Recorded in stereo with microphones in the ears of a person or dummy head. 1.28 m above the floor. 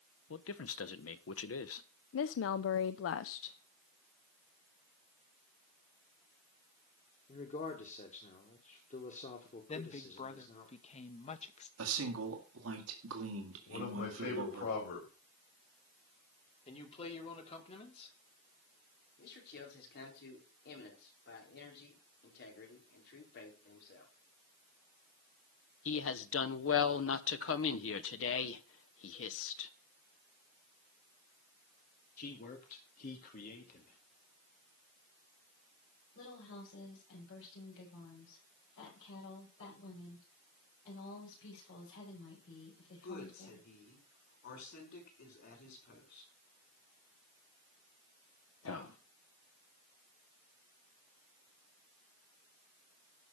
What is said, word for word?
What difference does it make which it is? Miss Melbury blushed. In regard to sex knowledge, philosophical then Big Brother now became much extinct. A single light gleamed. One of my favorite proverbs. And you play your own accompaniments? Mister Childs has come to eminence by energy, integrity, and true faith in himself. He has done well not to come in here today, he hissed. He worked, he created. Little houses and bursting big arms, fat cattle, fat women, and all as peaceful as heaven might be if it Good, said he. Our syndic is at his post. Come.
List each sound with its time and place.
0.3 s a man speaking: 70° left (ahead or behind), 0.9 m
2.1 s a woman speaking: 80° left, 0.6 m
7.3 s a man speaking: 35° left (ahead or behind), 1.4 m
9.7 s a woman speaking: 30° left (ahead or behind), 0.8 m
11.8 s a man speaking: 85° right, 1.8 m
13.7 s a man speaking: 65° left (ahead or behind), 4 m
16.7 s a man speaking: 35° left (ahead or behind), 2.5 m
19.2 s a man speaking: 65° left (ahead or behind), 4 m
25.9 s a woman speaking: 65° left (ahead or behind), 1.0 m
32.2 s a man speaking: 50° left (ahead or behind), 1.9 m
36.1 s a woman speaking: 75° left (ahead or behind), 5.5 m
43.0 s a woman speaking: 65° left (ahead or behind), 5.5 m
48.6 s a man speaking: 70° left (ahead or behind), 1.6 m